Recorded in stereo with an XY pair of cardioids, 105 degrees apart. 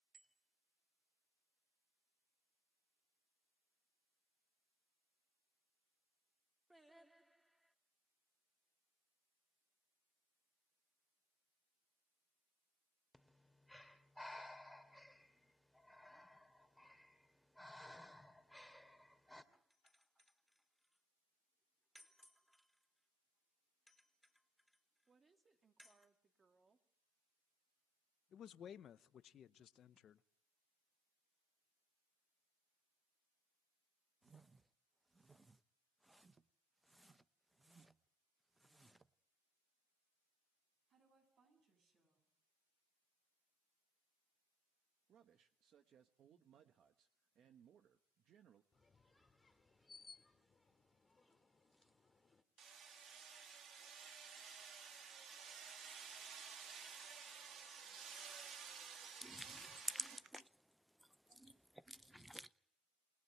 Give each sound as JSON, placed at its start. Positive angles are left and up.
{"t": 0.1, "sound": "a bicycle bell", "azimuth_deg": -40, "distance_m": 4.5}
{"t": 6.7, "sound": "singing", "azimuth_deg": -10, "distance_m": 2.5}
{"t": 13.1, "sound": "breathing", "azimuth_deg": 5, "distance_m": 2.5}
{"t": 19.5, "sound": "a doorbell", "azimuth_deg": 5, "distance_m": 3.5}
{"t": 25.1, "sound": "a woman speaking", "azimuth_deg": -35, "distance_m": 2.5}
{"t": 28.3, "sound": "a man speaking", "azimuth_deg": 60, "distance_m": 0.8}
{"t": 34.2, "sound": "a whoosh", "azimuth_deg": -30, "distance_m": 0.8}
{"t": 40.9, "sound": "a woman speaking", "azimuth_deg": -60, "distance_m": 9.0}
{"t": 45.1, "sound": "a man speaking", "azimuth_deg": -60, "distance_m": 1.0}
{"t": 48.7, "sound": "a squeak", "azimuth_deg": 30, "distance_m": 1.7}
{"t": 52.6, "sound": "hammering", "azimuth_deg": -55, "distance_m": 1.5}
{"t": 59.2, "sound": "crushing", "azimuth_deg": -10, "distance_m": 0.6}